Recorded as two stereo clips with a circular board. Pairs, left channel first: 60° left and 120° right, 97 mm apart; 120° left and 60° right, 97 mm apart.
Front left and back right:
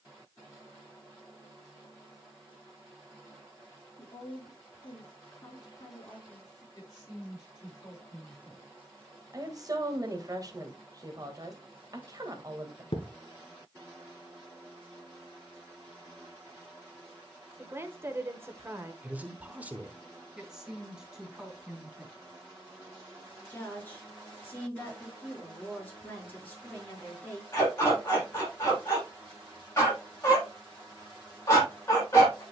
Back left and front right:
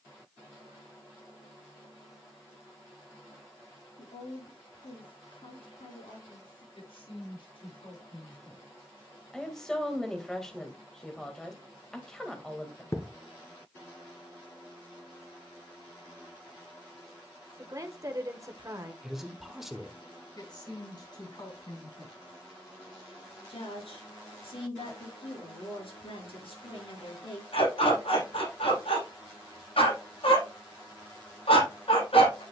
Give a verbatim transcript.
The old prince hunched upon the altar. It seemed to help him think. I have so many freshmen, she apologized. I cannot all of them. He glanced at it in surprise. It is impossible. It seemed to help him think. Judge, seeing that the hero wars plan to the spring and their gate.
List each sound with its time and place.
4.0 s a woman speaking: 110° left, 4 m
6.7 s a woman speaking: 115° left, 4.5 m
9.3 s a woman speaking: 155° right, 1.9 m
12.9 s a thud: 60° left, 1.3 m
17.6 s a woman speaking: 75° right, 1.2 m
19.0 s a man speaking: 140° right, 1.0 m
20.4 s a woman speaking: 160° left, 3.5 m
23.5 s a woman speaking: 130° left, 5.5 m
27.5 s a dog barking: 120° left, 5.5 m